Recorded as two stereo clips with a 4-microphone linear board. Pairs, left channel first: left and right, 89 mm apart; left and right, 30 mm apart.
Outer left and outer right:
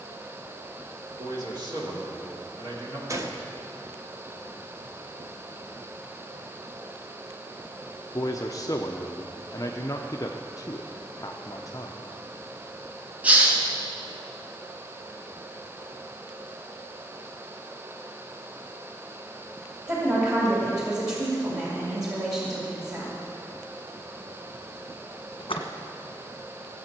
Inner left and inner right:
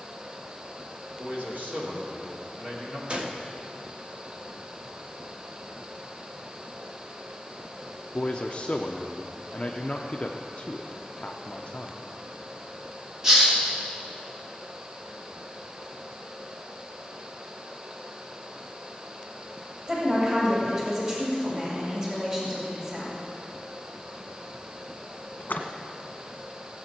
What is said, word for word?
Due persone, lei non Boys are so unruly, and I do not get up to it half my time. Seminar Kondrovich was a truthful man in his relations with himself.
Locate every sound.
1.2 s a man speaking: 50° right (ahead or behind), 3 m
3.1 s a gunshot: 35° right (ahead or behind), 1.0 m
8.1 s a man speaking: 40° left (ahead or behind), 0.6 m
13.2 s a hiss: 15° right (ahead or behind), 1.6 m
19.9 s a woman speaking: 45° right (ahead or behind), 2.5 m
25.4 s a splash: 70° left (ahead or behind), 1.1 m